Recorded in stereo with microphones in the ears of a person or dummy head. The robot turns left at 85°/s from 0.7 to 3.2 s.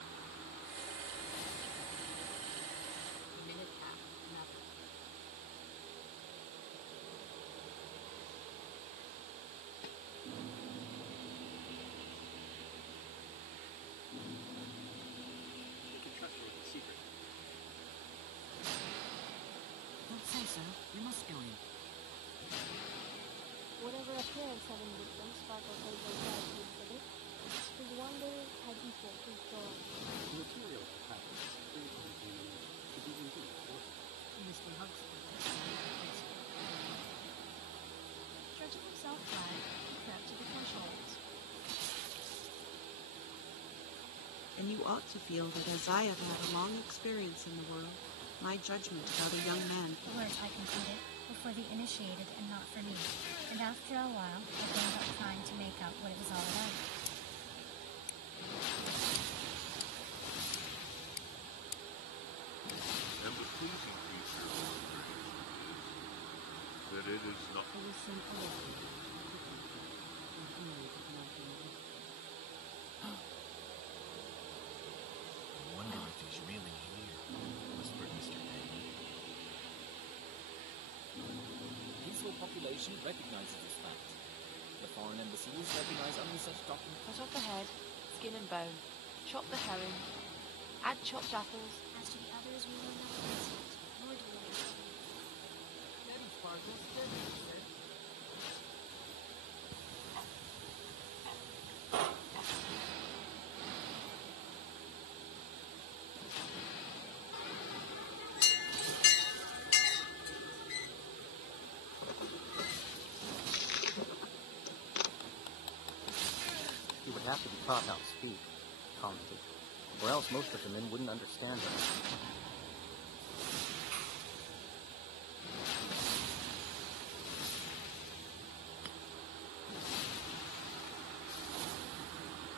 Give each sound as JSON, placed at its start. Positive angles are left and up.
{"t": 3.4, "sound": "a woman speaking", "side_deg": 60}
{"t": 9.8, "sound": "a snare drum", "side_deg": 60}
{"t": 15.9, "sound": "a man speaking", "side_deg": 60}
{"t": 20.1, "sound": "a man speaking", "side_deg": -55}
{"t": 23.8, "sound": "a woman speaking", "side_deg": -20}
{"t": 30.3, "sound": "a man speaking", "side_deg": -30}
{"t": 34.4, "sound": "a woman speaking", "side_deg": -70}
{"t": 38.5, "sound": "a woman speaking", "side_deg": -65}
{"t": 44.6, "sound": "a woman speaking", "side_deg": 85}
{"t": 50.1, "sound": "a woman speaking", "side_deg": -60}
{"t": 57.0, "sound": "scissors", "side_deg": 60}
{"t": 63.2, "sound": "a man speaking", "side_deg": 70}
{"t": 67.7, "sound": "a woman speaking", "side_deg": -60}
{"t": 73.0, "sound": "a gasp", "side_deg": 5}
{"t": 75.5, "sound": "a man speaking", "side_deg": -5}
{"t": 81.9, "sound": "a man speaking", "side_deg": -35}
{"t": 87.1, "sound": "a woman speaking", "side_deg": 5}
{"t": 91.9, "sound": "a woman speaking", "side_deg": -85}
{"t": 96.1, "sound": "a man speaking", "side_deg": 70}
{"t": 99.7, "sound": "ticking", "side_deg": -85}
{"t": 101.9, "sound": "knocking", "side_deg": -75}
{"t": 107.3, "sound": "a bell", "side_deg": 75}
{"t": 112.0, "sound": "a splash", "side_deg": 65}
{"t": 115.2, "sound": "cutlery clinking", "side_deg": 50}
{"t": 117.1, "sound": "a man speaking", "side_deg": 25}
{"t": 123.9, "sound": "a clap", "side_deg": -50}
{"t": 128.8, "sound": "breaking glass", "side_deg": -10}